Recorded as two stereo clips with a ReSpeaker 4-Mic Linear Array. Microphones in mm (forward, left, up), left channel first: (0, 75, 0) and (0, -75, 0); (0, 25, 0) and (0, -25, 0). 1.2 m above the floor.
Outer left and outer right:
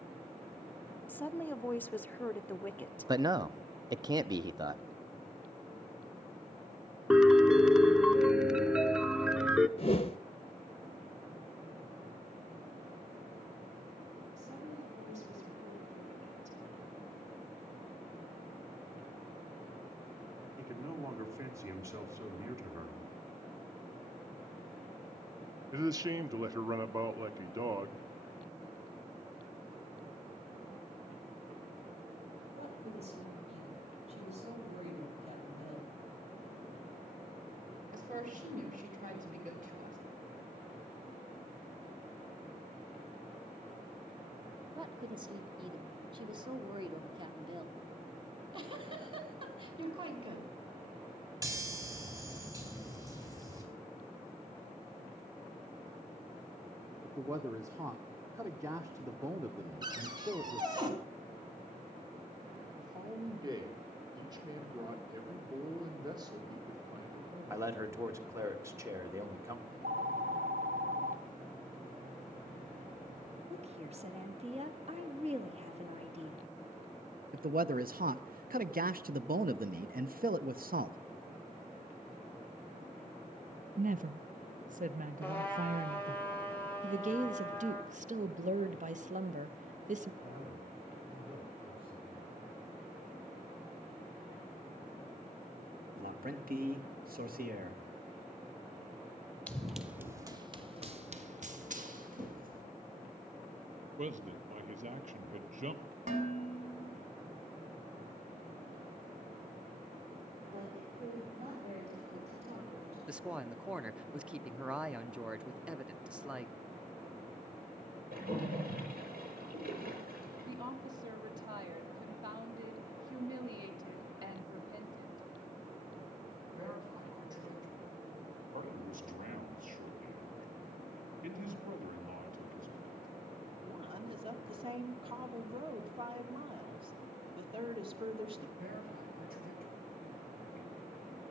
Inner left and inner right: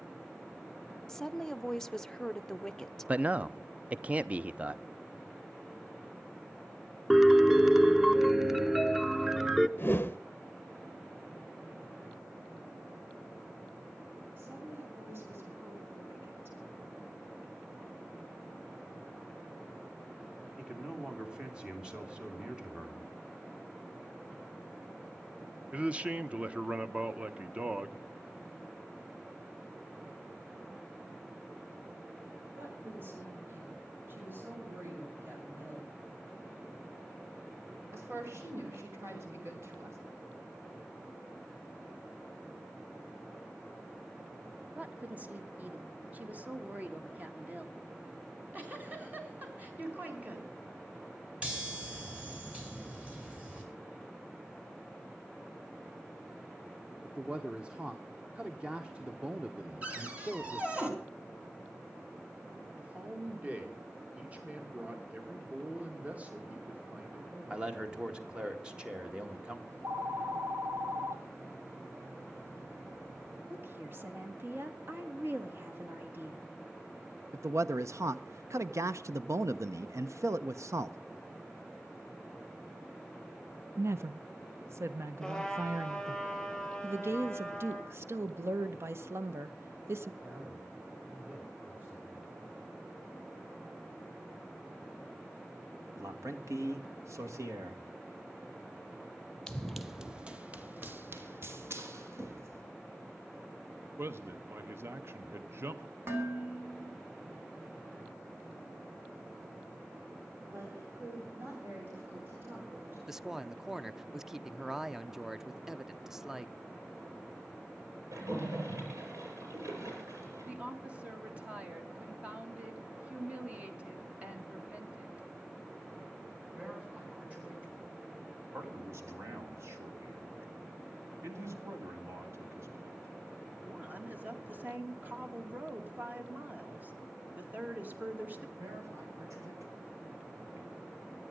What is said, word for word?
Suddenly a voice was heard at the wicket. But no, it can't be, he thought. He could no longer fancy himself so near to her. It is a shame to let her run about like a dog. As far as she knew, she tried to be good to us. Bud couldn't sleep either. She was so worried over Captain Bill. You're quite good. The weather is hot. Cut a gash to the bone of the nose and fill it with salt. The following day, each man brought every bowl and vessel he could find at home. I led her towards a cleric's chair, the only comfort. Look here, said Anthea, I really have an idea. If the weather is hot, cut a gash to the bone of the meat and fill it with salt. Never, said Magdalene, firing at them. The gaze of Duke, still blurred by slumber, disappeared. Madam, you don't look so well. La petite sorcière. The president, by his action, had jumped. But it proved not very difficult to tell her. The squaw in the corner was keeping her eye on George with evident dislike. The officer retired, confounded, humiliated, and repentant. Verify, Archbishop. Hartley was drowned shortly after. Didn't his brother-in-law take his part? One is up the same cobbled road five miles. The third is further still. Verify, Archbishop.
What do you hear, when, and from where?
1.1 s a woman speaking: 10° left (ahead or behind), 0.6 m
3.1 s a man speaking: 25° right (ahead or behind), 0.5 m
7.1 s a piano: 5° right (ahead or behind), 0.7 m
9.8 s a whoosh: 40° left (ahead or behind), 0.6 m
14.4 s a woman speaking: 50° right (ahead or behind), 9.5 m
20.6 s a man speaking: 20° right (ahead or behind), 2.5 m
25.7 s a man speaking: 25° right (ahead or behind), 0.9 m
32.5 s a woman speaking: 45° right (ahead or behind), 8 m
37.9 s a woman speaking: 60° right (ahead or behind), 6 m
44.8 s a woman speaking: 30° right (ahead or behind), 1.5 m
48.3 s a giggle: 35° right (ahead or behind), 3.5 m
51.4 s a chime: 20° right (ahead or behind), 4.5 m
57.0 s a man speaking: 20° right (ahead or behind), 1.2 m
59.8 s a cupboard door: 30° right (ahead or behind), 3 m
62.8 s a man speaking: 25° right (ahead or behind), 1.9 m
67.5 s a man speaking: 20° right (ahead or behind), 2 m
69.7 s a phone ringing: 65° right (ahead or behind), 1.2 m
73.5 s a woman speaking: 45° right (ahead or behind), 1.9 m
77.3 s a man speaking: 75° right (ahead or behind), 0.7 m
83.8 s a woman speaking: 60° right (ahead or behind), 0.7 m
85.2 s a trumpet: 10° left (ahead or behind), 5 m
86.8 s a woman speaking: 55° right (ahead or behind), 1.1 m
90.2 s a man speaking: 40° right (ahead or behind), 4.5 m
96.0 s a man speaking: 75° right (ahead or behind), 2.5 m
99.5 s running footsteps: 10° left (ahead or behind), 1.4 m; by 102.6 s 65° right (ahead or behind), 3 m
104.0 s a man speaking: 55° right (ahead or behind), 0.9 m
106.1 s dishes clattering: 50° right (ahead or behind), 3.5 m
110.5 s a woman speaking: 45° right (ahead or behind), 4.5 m
113.1 s a woman speaking: 10° right (ahead or behind), 0.6 m
118.1 s a splash: 80° right, 9 m
120.4 s a woman speaking: 25° right (ahead or behind), 2.5 m
126.5 s a man speaking: 30° right (ahead or behind), 10 m
128.5 s a man speaking: 65° right (ahead or behind), 3 m
133.7 s a woman speaking: 35° right (ahead or behind), 2.0 m
138.6 s a man speaking: 80° right, 7 m